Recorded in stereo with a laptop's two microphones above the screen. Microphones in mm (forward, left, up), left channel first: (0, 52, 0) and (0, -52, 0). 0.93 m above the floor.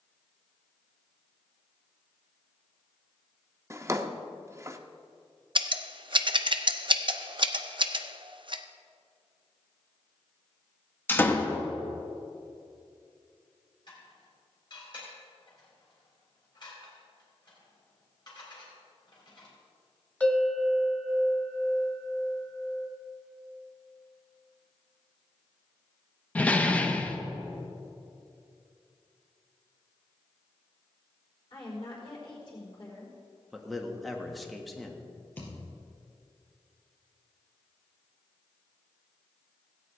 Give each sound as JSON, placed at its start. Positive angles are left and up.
{"t": 3.7, "sound": "a drawer", "side_deg": -25, "distance_m": 0.5}
{"t": 5.5, "sound": "scissors", "side_deg": -50, "distance_m": 0.6}
{"t": 11.1, "sound": "a door slam", "side_deg": 20, "distance_m": 1.1}
{"t": 13.9, "sound": "dishes clattering", "side_deg": 45, "distance_m": 3.0}
{"t": 20.2, "sound": "a bell", "side_deg": 15, "distance_m": 1.5}
{"t": 26.4, "sound": "a door slam", "side_deg": 15, "distance_m": 0.6}
{"t": 31.5, "sound": "a woman speaking", "side_deg": 50, "distance_m": 4.0}
{"t": 33.5, "sound": "a man speaking", "side_deg": 0, "distance_m": 1.5}
{"t": 35.4, "sound": "a thud", "side_deg": 15, "distance_m": 4.0}